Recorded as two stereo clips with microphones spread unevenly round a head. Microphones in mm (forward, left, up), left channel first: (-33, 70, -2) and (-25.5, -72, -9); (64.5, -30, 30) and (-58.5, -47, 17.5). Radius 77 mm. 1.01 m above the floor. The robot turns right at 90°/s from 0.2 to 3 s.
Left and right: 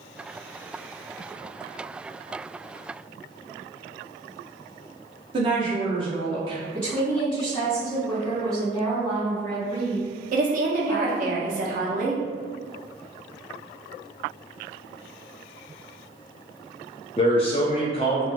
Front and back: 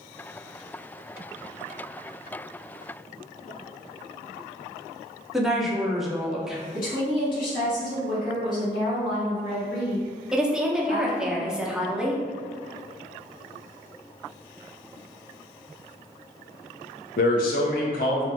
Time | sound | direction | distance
5.3 | a woman speaking | 95° right | 0.7 m
6.7 | a woman speaking | 15° left | 1.6 m
10.3 | a woman speaking | 90° right | 0.6 m
17.2 | a man speaking | 35° left | 0.5 m